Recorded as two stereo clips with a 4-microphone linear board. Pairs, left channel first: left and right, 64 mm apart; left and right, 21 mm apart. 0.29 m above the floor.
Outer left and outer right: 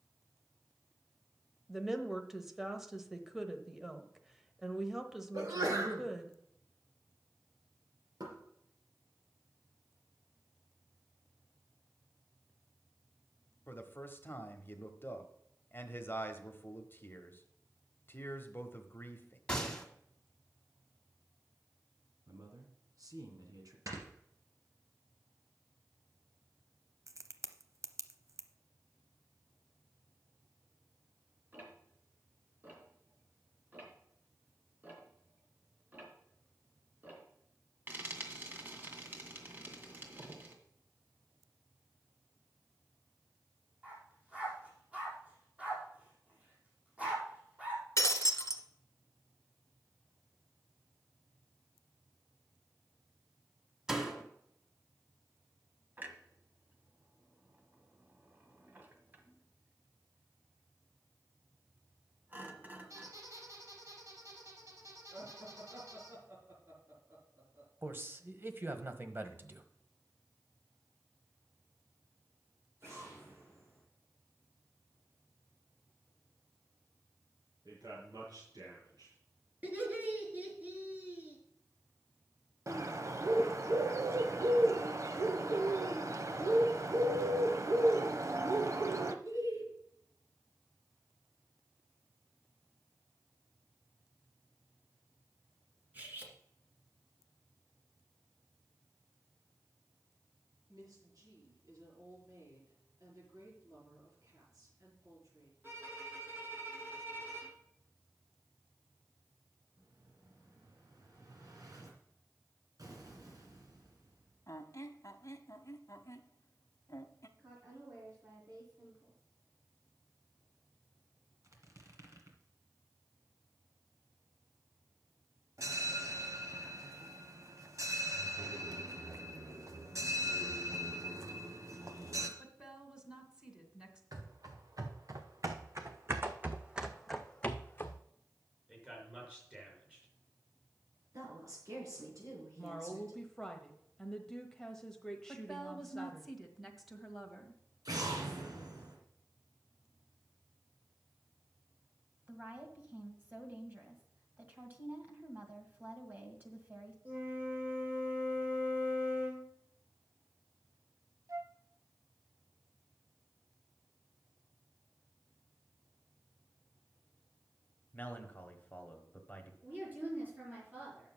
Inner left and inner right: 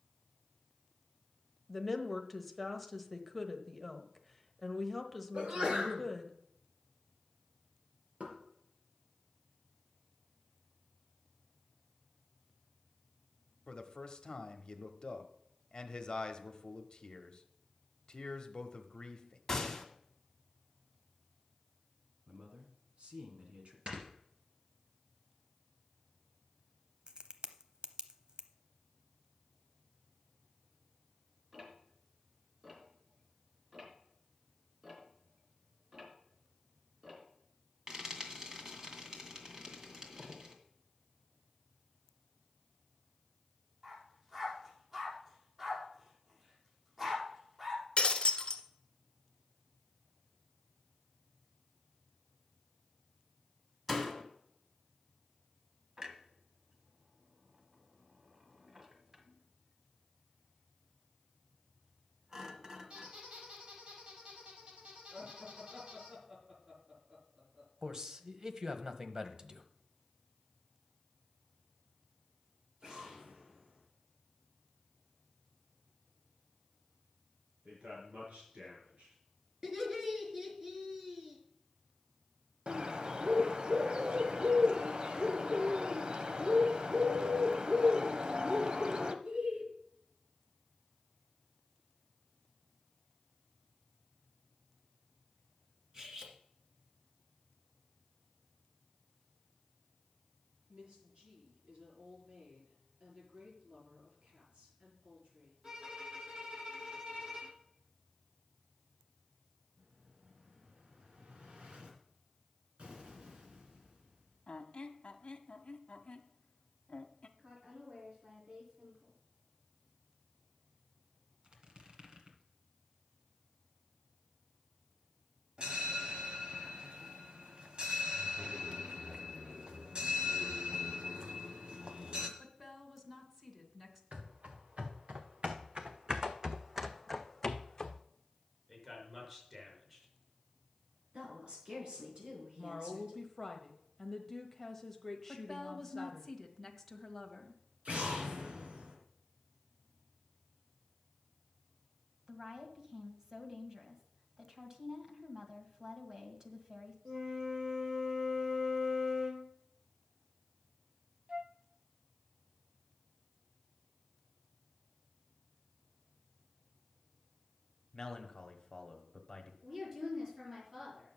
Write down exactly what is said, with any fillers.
The men worked as fast as they could at the elk, and we helped as much as we could. For the first time, he looked up, and his eyes were full of tears, tears both of grief and... My mother, seeing that he had tricked me, Of course, if you have nothing better to do. They've done much damage. Miss G is an old maid and a great lover of cats and poultry. Called Unawares by a bass cymbal. Seated next. They got much damaged. Belle must scarcely do, he Tomorrow answered. Will be Friday, and the Duke has his great but shooting Belle on was Saturday. Not seated next to her lover. The riot became so dangerous that Troutina and her mother fled away to the fairy. Melancholy followed, but by degrees. We are doing this for my father.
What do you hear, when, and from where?
1.7 s a woman speaking: 5° right (ahead or behind), 1.1 m
5.3 s a sneeze: 60° right (ahead or behind), 3 m
8.2 s knocking: 80° right, 3.5 m
13.7 s a man speaking: 35° left (ahead or behind), 1.1 m
19.5 s a gunshot: 15° left (ahead or behind), 1.8 m
22.3 s a man speaking: 65° right (ahead or behind), 2.5 m
23.9 s snoring: 55° right (ahead or behind), 3 m
27.1 s a crack: 50° right (ahead or behind), 0.7 m
31.5 s ticking: 30° right (ahead or behind), 3 m
37.9 s frying: 35° right (ahead or behind), 2.5 m
43.8 s a dog barking: 20° right (ahead or behind), 4.5 m
48.0 s breaking glass: 50° left (ahead or behind), 1.2 m
53.9 s a door slam: 10° right (ahead or behind), 1.8 m
56.0 s a clunk: 30° right (ahead or behind), 1.4 m
62.9 s a squeak: 55° right (ahead or behind), 4.5 m
65.1 s laughter: 55° right (ahead or behind), 3.5 m
67.8 s a man speaking: 35° right (ahead or behind), 1.2 m
72.8 s an explosion: 45° right (ahead or behind), 7 m
77.7 s a man speaking: 75° right (ahead or behind), 5 m
79.6 s laughter: 25° right (ahead or behind), 3.5 m
82.7 s a bird: 50° right (ahead or behind), 0.8 m
89.2 s laughter: 55° right (ahead or behind), 2.5 m
95.9 s cutlery clinking: 25° right (ahead or behind), 2.0 m
100.7 s a woman speaking: 60° right (ahead or behind), 6.5 m
105.6 s a violin: 35° right (ahead or behind), 3 m
109.8 s an explosion: 65° right (ahead or behind), 3.5 m
114.5 s a squeak: 55° left (ahead or behind), 0.8 m
117.4 s a woman speaking: 65° right (ahead or behind), 2.5 m
121.4 s a squeak: 55° right (ahead or behind), 1.8 m
125.6 s a bell: 55° right (ahead or behind), 1.4 m
132.4 s a woman speaking: 15° right (ahead or behind), 2 m
134.1 s running footsteps: 70° right (ahead or behind), 2 m; by 138.0 s 35° left (ahead or behind), 1.1 m
138.7 s a man speaking: 15° right (ahead or behind), 5 m
141.1 s a woman speaking: 55° right (ahead or behind), 5 m
142.6 s a woman speaking: 10° left (ahead or behind), 1.1 m
145.3 s a woman speaking: centre (ahead or behind), 1.5 m
147.8 s an explosion: 75° right (ahead or behind), 2.5 m
152.3 s a woman speaking: 30° right (ahead or behind), 1.9 m
157.1 s a flute: 30° right (ahead or behind), 2.0 m
161.3 s a flute: 60° right (ahead or behind), 0.6 m
167.9 s a man speaking: 25° left (ahead or behind), 1.4 m
169.6 s a woman speaking: 25° right (ahead or behind), 6 m